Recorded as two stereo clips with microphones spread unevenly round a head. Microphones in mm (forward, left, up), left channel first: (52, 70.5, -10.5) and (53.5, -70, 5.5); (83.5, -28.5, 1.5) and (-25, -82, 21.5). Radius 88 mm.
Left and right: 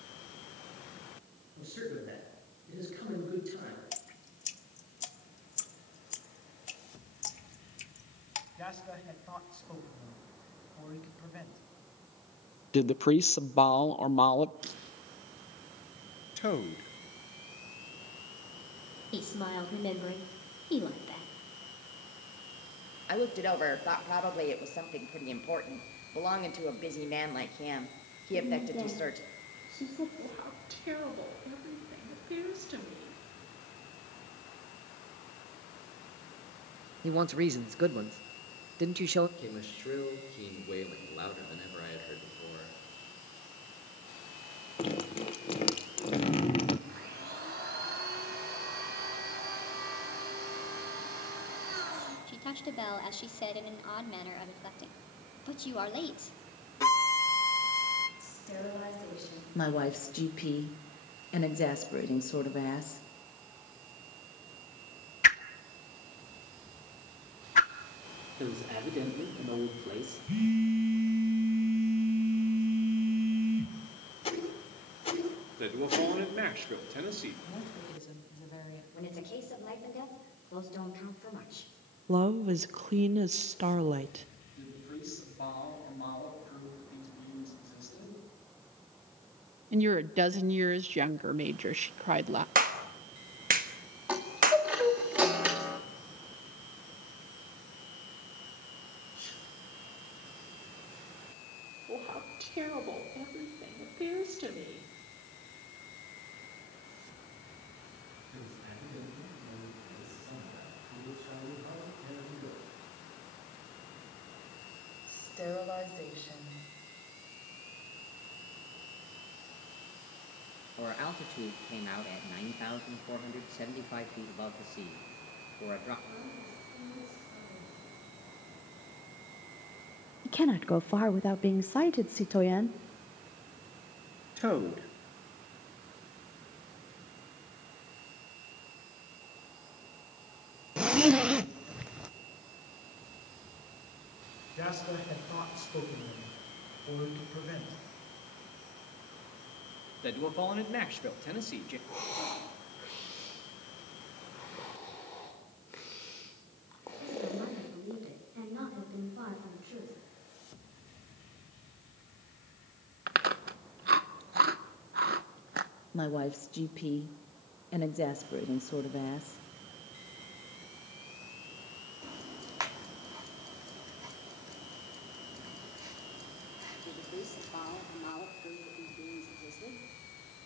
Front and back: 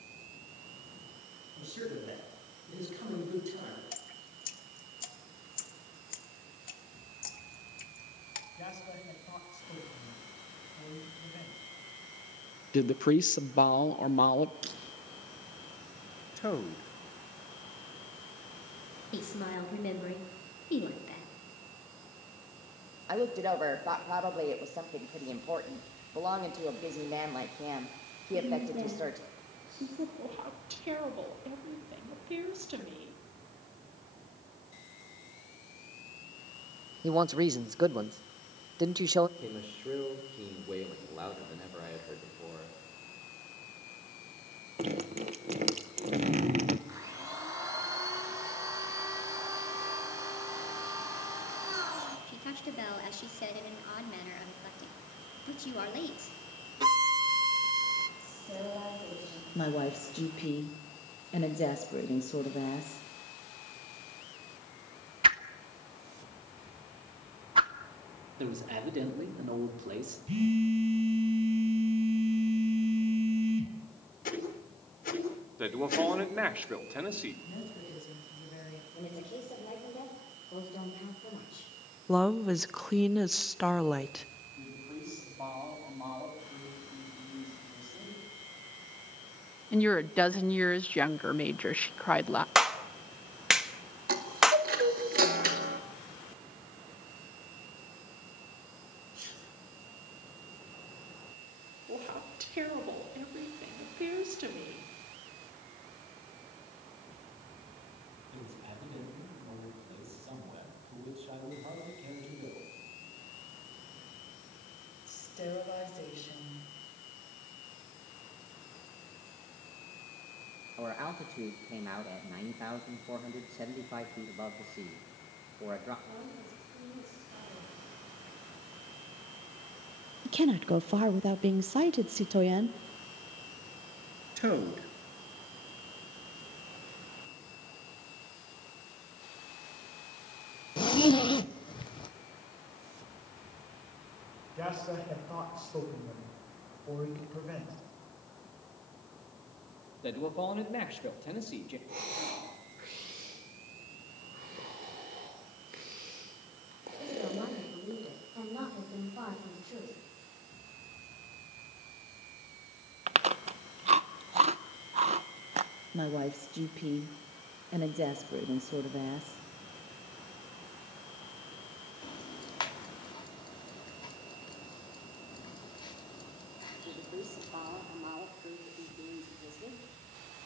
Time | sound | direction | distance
1.6 | a man speaking | 130° right | 9 m
3.9 | dripping | 55° left | 1.4 m
8.6 | a man speaking | 5° left | 6 m
12.7 | a woman speaking | 45° left | 0.5 m
14.6 | breaking glass | 140° right | 6 m
16.4 | a man speaking | 85° left | 0.7 m
19.1 | a woman speaking | 40° left | 2.5 m
23.1 | a woman speaking | 135° left | 1.9 m
28.3 | a woman speaking | 160° left | 3.5 m
30.2 | a woman speaking | 120° right | 3 m
37.0 | a man speaking | 95° right | 0.7 m
39.4 | a man speaking | 125° left | 3 m
44.8 | dripping | 150° left | 0.7 m
46.9 | a blender | 90° right | 6 m
52.3 | a woman speaking | 35° left | 2.5 m
56.8 | a violin | 160° left | 0.6 m
58.2 | a woman speaking | 130° left | 8 m
59.5 | a woman speaking | 75° left | 1.4 m
65.2 | a whoosh | 140° left | 0.5 m
68.4 | a man speaking | 140° right | 3.5 m
70.3 | a phone buzzing | 120° right | 2.5 m
74.2 | a whoosh | 45° left | 7.5 m
75.6 | a man speaking | 75° right | 2.5 m
77.5 | a woman speaking | 35° left | 7 m
78.9 | a woman speaking | 85° left | 5 m
82.1 | a woman speaking | 60° right | 0.6 m
84.6 | a woman speaking | 130° left | 8 m
89.7 | a woman speaking | 50° right | 0.6 m
92.5 | a clap | 70° right | 1.5 m
94.1 | a chime | 175° right | 2.5 m
99.1 | a sneeze | 170° left | 9 m
101.9 | a woman speaking | 155° right | 3.5 m
108.3 | a man speaking | 120° right | 8 m
115.1 | a woman speaking | 10° left | 6 m
120.8 | a man speaking | 130° left | 1.6 m
126.1 | a woman speaking | 130° right | 6 m
130.2 | a woman speaking | 160° left | 0.6 m
134.4 | a man speaking | 170° right | 1.7 m
140.8 | a zipper | 5° right | 0.7 m
144.6 | a man speaking | 120° left | 6.5 m
150.0 | a man speaking | 80° left | 2.5 m
151.9 | breathing | 165° left | 5 m
157.0 | a woman speaking | 100° right | 8.5 m
163.1 | chewing | 125° right | 0.6 m
165.9 | a woman speaking | 150° left | 0.7 m
172.0 | ticking | 25° right | 2.5 m
176.8 | a woman speaking | 145° left | 3 m